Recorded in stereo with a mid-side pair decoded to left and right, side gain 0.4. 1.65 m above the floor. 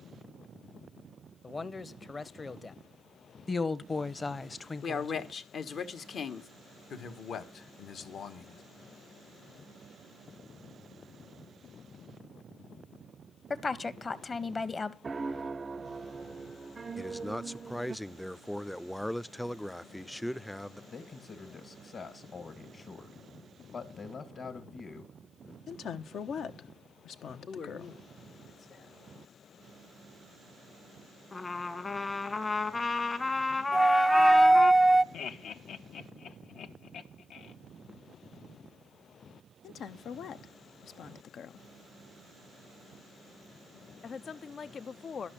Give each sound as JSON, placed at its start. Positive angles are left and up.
{"t": 1.4, "sound": "a man speaking", "azimuth_deg": 30, "distance_m": 1.1}
{"t": 3.5, "sound": "a woman speaking", "azimuth_deg": 30, "distance_m": 1.1}
{"t": 4.8, "sound": "a woman speaking", "azimuth_deg": 60, "distance_m": 1.5}
{"t": 6.9, "sound": "a man speaking", "azimuth_deg": 65, "distance_m": 1.9}
{"t": 13.5, "sound": "a woman speaking", "azimuth_deg": 35, "distance_m": 1.2}
{"t": 15.0, "sound": "a piano", "azimuth_deg": -35, "distance_m": 0.5}
{"t": 17.0, "sound": "a man speaking", "azimuth_deg": 5, "distance_m": 0.5}
{"t": 20.9, "sound": "a man speaking", "azimuth_deg": 45, "distance_m": 1.8}
{"t": 25.7, "sound": "a woman speaking", "azimuth_deg": 70, "distance_m": 1.1}
{"t": 27.5, "sound": "a man speaking", "azimuth_deg": 55, "distance_m": 1.4}
{"t": 31.3, "sound": "a trumpet", "azimuth_deg": 25, "distance_m": 1.3}
{"t": 33.7, "sound": "a flute", "azimuth_deg": -15, "distance_m": 0.7}
{"t": 35.1, "sound": "laughter", "azimuth_deg": 70, "distance_m": 1.2}
{"t": 39.6, "sound": "a woman speaking", "azimuth_deg": 70, "distance_m": 0.8}
{"t": 44.0, "sound": "a woman speaking", "azimuth_deg": 50, "distance_m": 0.5}